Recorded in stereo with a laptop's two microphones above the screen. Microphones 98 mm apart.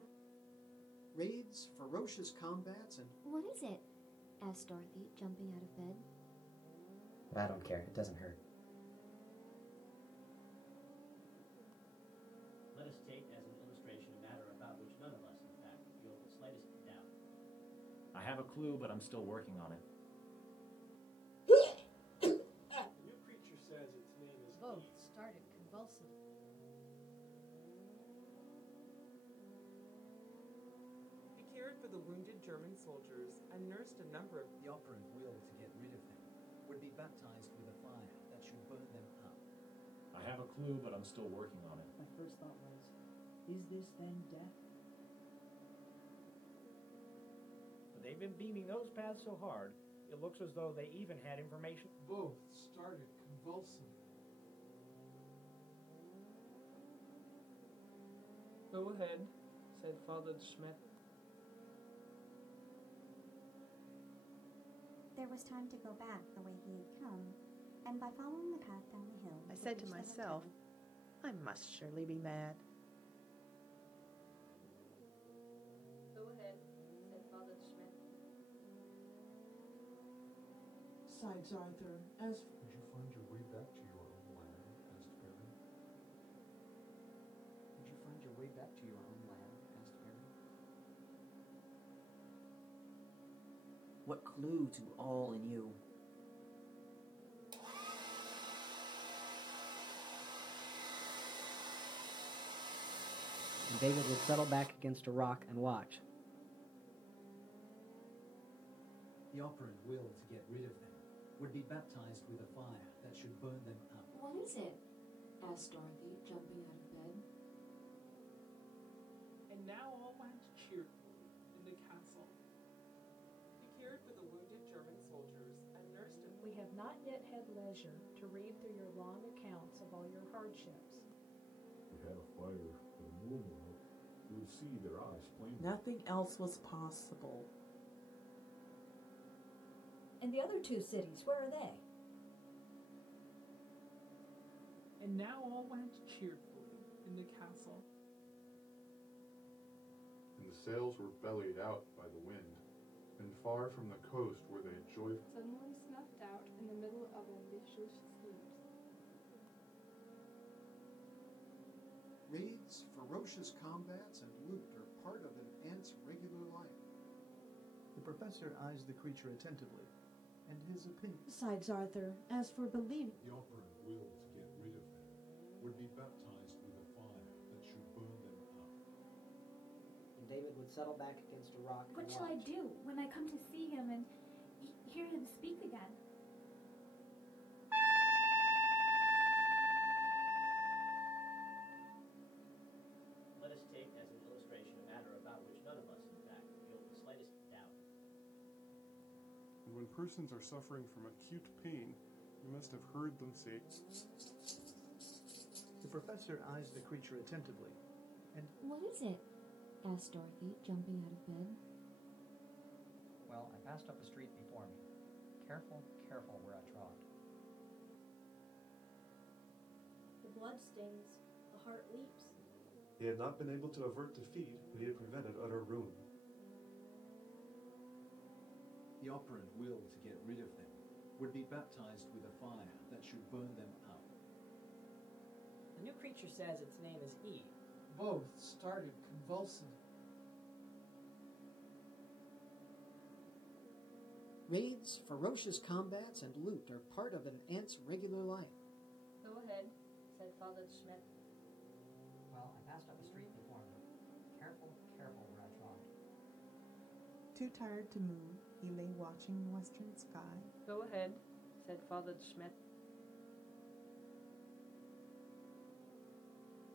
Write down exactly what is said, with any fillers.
Raids, ferocious combats, and... What is it? Asked Dorothy, jumping out of bed. I don't care. It doesn't hurt. Let us take as an illustration a matter about which none of us, in fact, feel the slightest doubt. I have a clue, but I'm still working on it. The new creature says its name is Both Eve. Started convulsing. He cared for the wounded German soldiers and nursed a number of... The operant will, to get rid of them, would be baptized with a fire that should burn them up. I have a clue, but I'm still working on it. My first thought was, is this then death? But they've been beaming those paths so hard, it looks as though they even had information. Both started convulsing. Go ahead, said Father Schmidt. There was time to go back the way he had come, and by following the path down the hill... I said to myself, I must surely be mad. Go ahead, said Father Schmidt. Sides Arthur, as... Did you find your way back to your own land? Asked Perry. Did you find your way back to your own land? Asked Perry. What clue to all in you? David would settle back against a rock and watch. The operant will, to get rid of them, would be baptized with a fire that should burn them up. What is it? Asked Dorothy, jumping out of bed. And now all went cheerfully in the castle. He cared for the wounded German soldiers and nursed them. We have not yet had leisure to read through your long accounts of all your hardships. We had a fire for the moon. You would see their eyes plainly. Nothing else was possible. And the other two cities, where are they? And now all went cheerfully in the castle. And the sails were bellied out by the wind, and far from the coast where they joyfully suddenly snuffed out in the middle of ambitious sleeps. Raids, ferocious combats, and loot are part of an ant's regular life. The professor eyes the creature attentively, and his opinion... Besides Arthur, as for believing... The operant will, to get rid of them, would be baptized with a fire that should burn them up. And David would settle back against a rock. What shall I do when I come to see him and hear him speak again? Let us take as an illustration a matter about which none of us, in fact, feel the slightest doubt. And when persons are suffering from acute pain, you must have heard them say... The professor eyes the creature attentively, and... What is it? Asked Dorothy, jumping out of bed. Well, I passed up a street before me. Careful, careful where I trod. The blood stings, the heart leaps. He had not been able to avert defeat, but he had prevented utter ruin. The operant will, to get rid of them, would be baptized with a fire that should burn them up. The new creature says its name is Eve. Both started convulsing. Raids, ferocious combats, and loot are part of an ant's regular life. Go ahead, said Father Schmidt. Well, I passed up a street before me. Careful, careful where I trod. Too tired to move, he lay watching the western sky. Go ahead, said Father Schmidt.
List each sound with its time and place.
1.1 s a man speaking: 40° left (ahead or behind), 1.1 m
3.2 s a woman speaking: 5° left (ahead or behind), 0.6 m
7.3 s a man speaking: 35° left (ahead or behind), 0.8 m
12.7 s a man speaking: 10° left (ahead or behind), 3 m
18.1 s a man speaking: 15° left (ahead or behind), 0.8 m
21.5 s a shout: 70° left (ahead or behind), 1.1 m
23.0 s a man speaking: 30° left (ahead or behind), 3 m
24.5 s a woman speaking: 5° right (ahead or behind), 1.1 m
31.4 s a woman speaking: 25° right (ahead or behind), 1.1 m
34.6 s a man speaking: 25° right (ahead or behind), 1.3 m
40.1 s a man speaking: 65° right (ahead or behind), 1.2 m
42.0 s a man speaking: 60° left (ahead or behind), 0.8 m
48.0 s a man speaking: 15° left (ahead or behind), 0.8 m
52.0 s a woman speaking: 35° left (ahead or behind), 3.5 m
58.7 s a woman speaking: 55° right (ahead or behind), 1.0 m
65.2 s a woman speaking: 30° right (ahead or behind), 1.1 m
69.5 s a woman speaking: 10° right (ahead or behind), 0.6 m
76.1 s a woman speaking: 60° right (ahead or behind), 2.5 m
81.0 s a woman speaking: 30° left (ahead or behind), 3.5 m
82.6 s a man speaking: 15° left (ahead or behind), 2.5 m
87.8 s a man speaking: 10° left (ahead or behind), 1.0 m
94.1 s a man speaking: 20° right (ahead or behind), 0.9 m
97.5 s a hair dryer: 45° right (ahead or behind), 0.8 m
103.7 s a man speaking: 15° right (ahead or behind), 0.5 m
109.3 s a man speaking: 30° left (ahead or behind), 2 m
114.1 s a woman speaking: 30° left (ahead or behind), 2.5 m
119.5 s a woman speaking: 55° right (ahead or behind), 2.5 m
123.6 s a woman speaking: 45° right (ahead or behind), 2 m
126.4 s a woman speaking: 20° right (ahead or behind), 1.1 m
131.9 s a man speaking: 5° right (ahead or behind), 1.5 m
135.6 s a woman speaking: 35° left (ahead or behind), 0.7 m
140.2 s a woman speaking: 65° left (ahead or behind), 0.9 m
145.0 s a woman speaking: 50° right (ahead or behind), 0.8 m
150.4 s a man speaking: 25° left (ahead or behind), 2.5 m
155.3 s a woman speaking: 10° left (ahead or behind), 1.0 m
162.3 s a man speaking: 35° left (ahead or behind), 1.0 m
168.0 s a man speaking: 40° right (ahead or behind), 0.9 m
171.3 s a woman speaking: 5° right (ahead or behind), 1.0 m
173.2 s a man speaking: 75° right (ahead or behind), 3 m
180.2 s a man speaking: 40° left (ahead or behind), 1.2 m
181.9 s a woman speaking: 15° left (ahead or behind), 1.2 m
187.7 s a trumpet: 20° right (ahead or behind), 0.7 m
193.4 s a man speaking: 50° left (ahead or behind), 3 m
199.7 s a man speaking: 25° left (ahead or behind), 0.6 m
203.7 s a dropped coin: 60° left (ahead or behind), 3 m
205.8 s a man speaking: 30° right (ahead or behind), 1.0 m
208.6 s a woman speaking: 65° right (ahead or behind), 0.5 m
213.3 s a man speaking: 10° right (ahead or behind), 1.1 m
220.2 s a woman speaking: 60° right (ahead or behind), 1.0 m
223.0 s a man speaking: 55° right (ahead or behind), 2 m
229.0 s a man speaking: 10° left (ahead or behind), 1.3 m
235.8 s a man speaking: 20° right (ahead or behind), 0.9 m
237.9 s a woman speaking: 45° right (ahead or behind), 1.9 m
244.5 s a man speaking: 55° left (ahead or behind), 0.6 m
249.2 s a woman speaking: 60° right (ahead or behind), 1.9 m
252.3 s a man speaking: 30° left (ahead or behind), 3.5 m
257.4 s a woman speaking: 30° right (ahead or behind), 0.7 m
260.7 s a woman speaking: 15° left (ahead or behind), 0.7 m